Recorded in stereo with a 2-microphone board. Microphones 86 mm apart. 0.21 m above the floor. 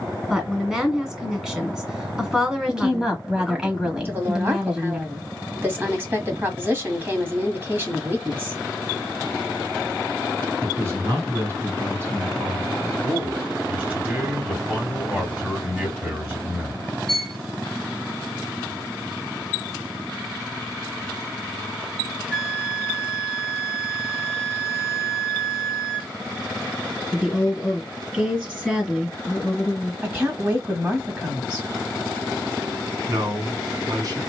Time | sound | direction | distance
0.3 | a woman speaking | 5° right (ahead or behind) | 1.8 m
2.7 | a woman speaking | 10° right (ahead or behind) | 1.2 m
4.0 | a woman speaking | 25° right (ahead or behind) | 1.2 m
10.6 | a man speaking | 35° right (ahead or behind) | 2.5 m
13.0 | a man speaking | 10° right (ahead or behind) | 1.6 m
17.1 | a violin | 5° right (ahead or behind) | 1.4 m
22.3 | a flute | 25° right (ahead or behind) | 1.6 m
27.1 | a woman speaking | centre (ahead or behind) | 1.9 m
30.0 | a woman speaking | 15° right (ahead or behind) | 1.3 m
33.1 | a man speaking | 50° right (ahead or behind) | 1.9 m